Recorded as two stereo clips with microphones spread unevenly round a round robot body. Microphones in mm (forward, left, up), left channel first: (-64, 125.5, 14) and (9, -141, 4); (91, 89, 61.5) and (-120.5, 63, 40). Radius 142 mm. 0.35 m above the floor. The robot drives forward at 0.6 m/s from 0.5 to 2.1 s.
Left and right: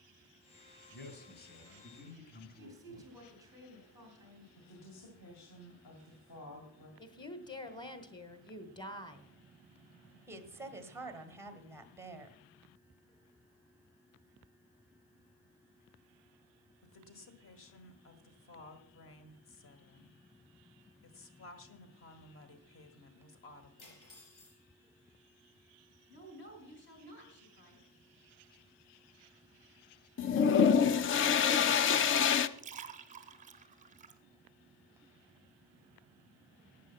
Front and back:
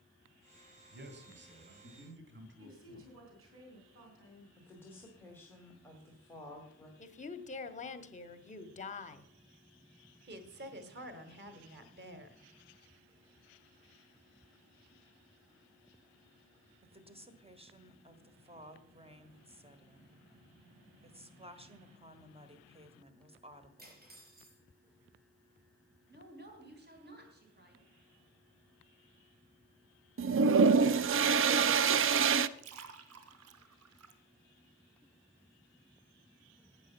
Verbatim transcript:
Yes, Miss Sarah, didn't we come to a... You seem to want to train the thought I... The dissipation of the fog... If you dare land here, you die. He had set his heart on having that bear. With the dissipation of the fog, rain set in. Its splashing upon the muddy pavement was audible. No, no, you shall not, she cried.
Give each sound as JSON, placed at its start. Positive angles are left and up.
{"t": 0.9, "sound": "a man speaking", "azimuth_deg": 160, "distance_m": 2.5}
{"t": 2.6, "sound": "a woman speaking", "azimuth_deg": -150, "distance_m": 4.5}
{"t": 4.6, "sound": "a woman speaking", "azimuth_deg": 90, "distance_m": 2.0}
{"t": 7.0, "sound": "a woman speaking", "azimuth_deg": 40, "distance_m": 1.1}
{"t": 10.3, "sound": "a woman speaking", "azimuth_deg": -155, "distance_m": 1.6}
{"t": 16.8, "sound": "a woman speaking", "azimuth_deg": 135, "distance_m": 1.7}
{"t": 23.8, "sound": "cutlery clinking", "azimuth_deg": 140, "distance_m": 4.5}
{"t": 26.1, "sound": "a woman speaking", "azimuth_deg": 155, "distance_m": 4.0}
{"t": 30.2, "sound": "a toilet flushing", "azimuth_deg": 155, "distance_m": 0.6}
{"t": 32.6, "sound": "a splash", "azimuth_deg": -140, "distance_m": 0.8}